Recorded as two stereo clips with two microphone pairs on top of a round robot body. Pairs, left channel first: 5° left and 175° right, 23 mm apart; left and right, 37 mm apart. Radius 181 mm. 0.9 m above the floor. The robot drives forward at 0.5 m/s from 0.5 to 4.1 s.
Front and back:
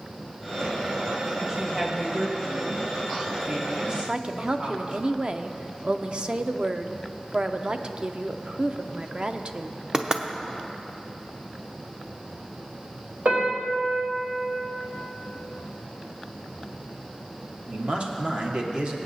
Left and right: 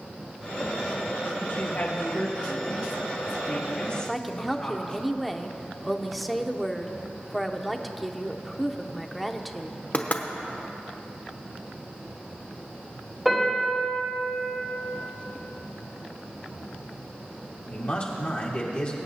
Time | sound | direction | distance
1.5 | a woman speaking | 125° left | 1.7 m
4.0 | a woman speaking | 175° right | 0.7 m
9.9 | knocking | 135° left | 1.0 m
13.2 | a piano | straight behind | 2 m
17.7 | a man speaking | 145° left | 1.6 m